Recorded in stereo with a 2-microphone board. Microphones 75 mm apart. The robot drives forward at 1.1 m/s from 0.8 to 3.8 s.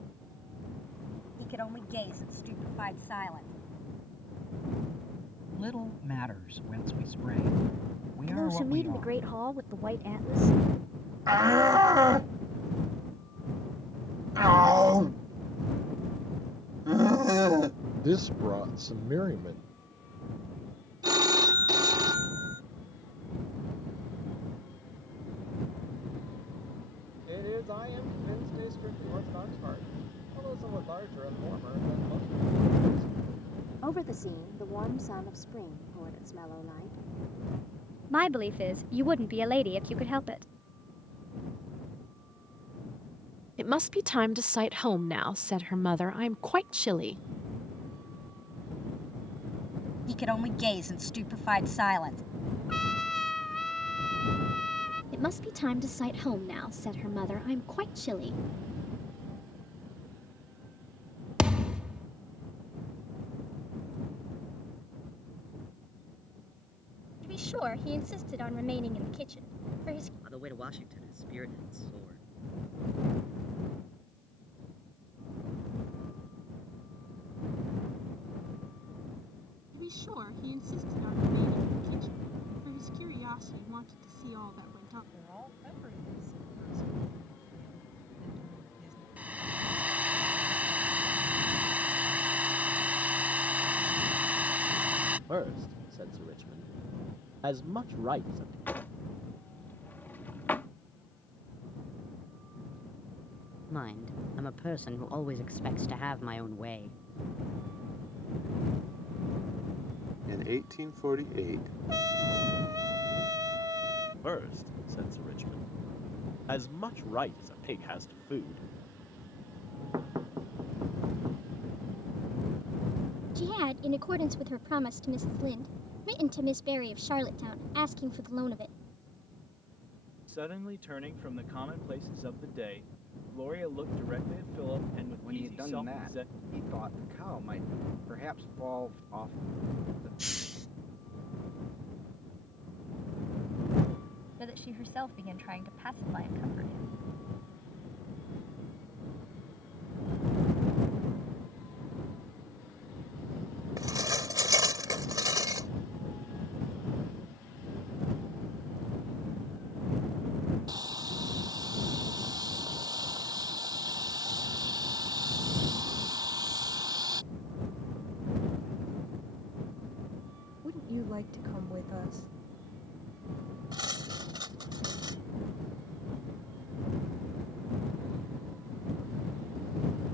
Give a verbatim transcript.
He could only gaze in stupefied silence. Little matters whence we sprang. We are what we are. Should meet in the Great Hall with the White Atlas. Ah! Ow! This brought some merriment. It is I am convinced a strictly Orthodox heart, although somewhat larger and warmer than most of the Over the scene, the warm sun of spring poured its mellow light. My belief is you wouldn't be a lady if you could help it. It must be time to sight home now, said her mother. I am quite chilly. He could only gaze in stupefied silence. It must be time to sight home now, said her mother. I am quite chilly. To be sure, he insisted on remaining in the kitchen, for his... On the way to Washington, his spirit had soared. Sure, he insisted on remaining in the kitchen, for his curiosity wanted to see all that went on. They're all peppered in the same person. First, said Sir Richmond, as much right as a... Mind, I'm a person who always expects to have my own way. In eighteen forty-eight. First, said Sir Richmond, as much right as a pig has to food. She had, in accordance with her promise to Missus Lynde, written to Miss Barry of Charlottetown, asking for the loan of it. Suddenly turning from the commonplaces of the day, Gloria looked directly at Philip, and with when he had done that, he thought the cow might perhaps fall off the... So that she herself began trying to pacify and comfort him. You like to come with us?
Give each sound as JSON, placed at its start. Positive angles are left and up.
{"t": 1.4, "sound": "a woman speaking", "side_deg": 30}
{"t": 5.5, "sound": "a man speaking", "side_deg": 20}
{"t": 8.3, "sound": "a man speaking", "side_deg": -35}
{"t": 11.3, "sound": "a shout", "side_deg": -60}
{"t": 18.0, "sound": "a man speaking", "side_deg": -60}
{"t": 21.0, "sound": "a phone ringing", "side_deg": -65}
{"t": 27.3, "sound": "a man speaking", "side_deg": -75}
{"t": 33.8, "sound": "a woman speaking", "side_deg": 45}
{"t": 38.1, "sound": "a woman speaking", "side_deg": -20}
{"t": 43.6, "sound": "a woman speaking", "side_deg": -15}
{"t": 50.1, "sound": "a woman speaking", "side_deg": 5}
{"t": 52.7, "sound": "a trumpet", "side_deg": 5}
{"t": 55.1, "sound": "a woman speaking", "side_deg": 0}
{"t": 61.4, "sound": "a thud", "side_deg": -15}
{"t": 67.2, "sound": "a woman speaking", "side_deg": -5}
{"t": 70.2, "sound": "a man speaking", "side_deg": -10}
{"t": 79.7, "sound": "a woman speaking", "side_deg": -65}
{"t": 85.1, "sound": "a woman speaking", "side_deg": -10}
{"t": 89.2, "sound": "a hair dryer", "side_deg": -20}
{"t": 95.3, "sound": "a man speaking", "side_deg": -60}
{"t": 98.7, "sound": "a drawer", "side_deg": 25}
{"t": 103.7, "sound": "a woman speaking", "side_deg": 20}
{"t": 110.3, "sound": "a man speaking", "side_deg": -55}
{"t": 111.9, "sound": "a trumpet", "side_deg": -55}
{"t": 114.2, "sound": "a man speaking", "side_deg": 35}
{"t": 119.9, "sound": "knocking", "side_deg": -55}
{"t": 123.3, "sound": "a woman speaking", "side_deg": -80}
{"t": 130.3, "sound": "a man speaking", "side_deg": -20}
{"t": 135.2, "sound": "a man speaking", "side_deg": -20}
{"t": 140.2, "sound": "a hiss", "side_deg": -5}
{"t": 144.4, "sound": "a woman speaking", "side_deg": -20}
{"t": 153.8, "sound": "dishes clattering", "side_deg": -55}
{"t": 160.7, "sound": "sawing", "side_deg": -60}
{"t": 170.6, "sound": "a woman speaking", "side_deg": -65}
{"t": 173.7, "sound": "cutlery clinking", "side_deg": -80}